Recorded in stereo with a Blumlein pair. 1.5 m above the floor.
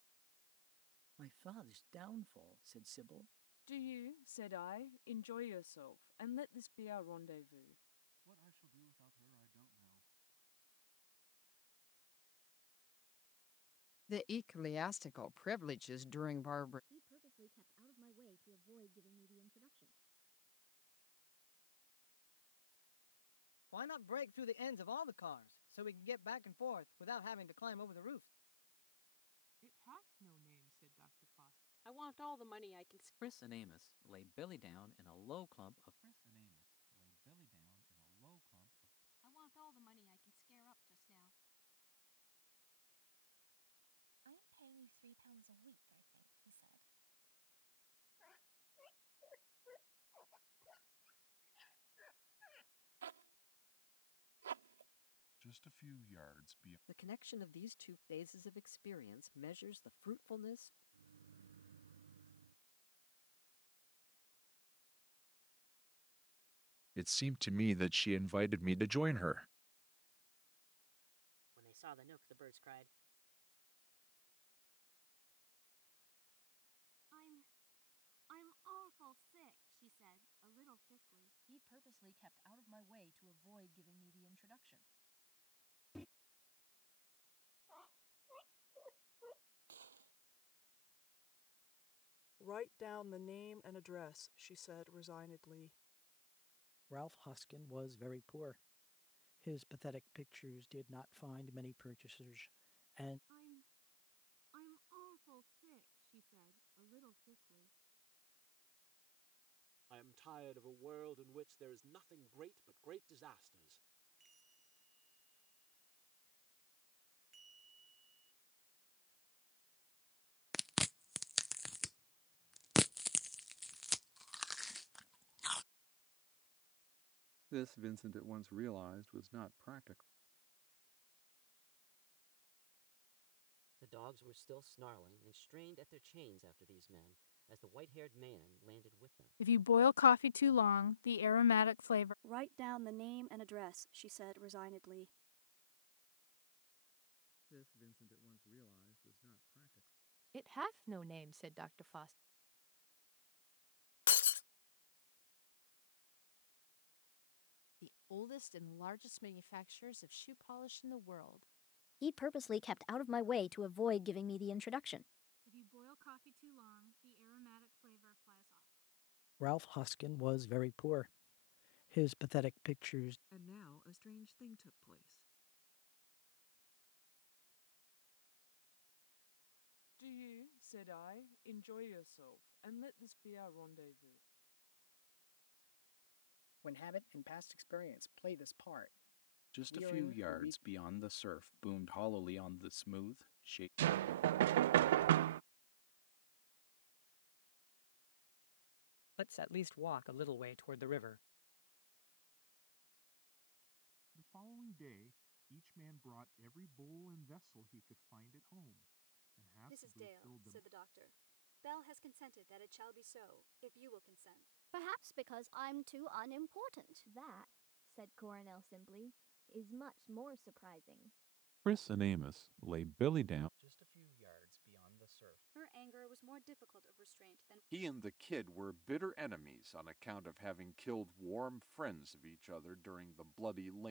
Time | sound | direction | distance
1.2 | a man speaking | 35° right | ?
3.7 | a woman speaking | 60° left | ?
8.2 | a man speaking | 50° right | ?
14.1 | a woman speaking | 20° left | ?
16.9 | a woman speaking | 20° right | ?
23.7 | a man speaking | 70° left | ?
29.6 | a woman speaking | 30° right | ?
31.9 | a woman speaking | 5° left | ?
33.2 | a man speaking | 30° left | ?
36.0 | a man speaking | 30° right | ?
39.2 | a woman speaking | 30° left | ?
44.2 | a woman speaking | 70° right | ?
48.2 | a squeak | 15° left | ?
53.0 | a zipper | 65° right | ?
55.4 | a man speaking | 20° left | ?
56.9 | a man speaking | 65° left | ?
60.9 | a microwave | 65° right | ?
67.0 | a man speaking | 5° right | ?
71.6 | a man speaking | 55° right | ?
77.1 | a woman speaking | 35° right | ?
81.5 | a woman speaking | 10° right | ?
86.0 | a microwave | straight ahead | ?
87.7 | a squeak | straight ahead | ?
89.7 | a gunshot | 70° right | ?
92.4 | a woman speaking | 25° left | ?
96.9 | a man speaking | 5° left | ?
103.3 | a woman speaking | 40° right | ?
109.9 | a man speaking | 35° right | ?
114.2 | a chime | 20° right | ?
120.5 | chewing | straight ahead | ?
127.5 | a man speaking | 35° right | ?
133.8 | a man speaking | 40° right | ?
139.4 | a woman speaking | 70° left | ?
142.2 | a woman speaking | 40° right | ?
147.5 | a man speaking | 15° left | ?
150.3 | a woman speaking | 15° right | ?
154.1 | breaking glass | 65° left | ?
157.8 | a woman speaking | 60° left | ?
162.0 | a woman speaking | 20° left | ?
165.5 | a woman speaking | 40° right | ?
169.4 | a man speaking | 45° left | ?
173.3 | a woman speaking | 20° left | ?
180.0 | a woman speaking | 60° left | ?
186.6 | a man speaking | 65° left | ?
189.5 | a man speaking | 45° left | ?
193.8 | knocking | 60° right | ?
199.2 | a man speaking | 60° left | ?
204.2 | a man speaking | 10° right | ?
209.7 | a woman speaking | 55° right | ?
214.7 | a woman speaking | 50° right | ?
217.1 | a woman speaking | 20° right | ?
221.7 | a man speaking | 30° right | ?
223.6 | a man speaking | 50° right | ?
225.6 | a woman speaking | 35° right | ?
227.7 | a man speaking | 10° right | ?